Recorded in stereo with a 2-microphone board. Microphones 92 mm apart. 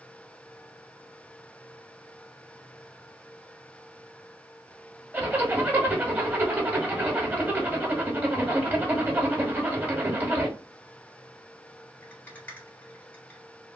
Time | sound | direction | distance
5.1 | a zipper | 20° right (ahead or behind) | 0.9 m
12.0 | a rattle | 20° left (ahead or behind) | 2.5 m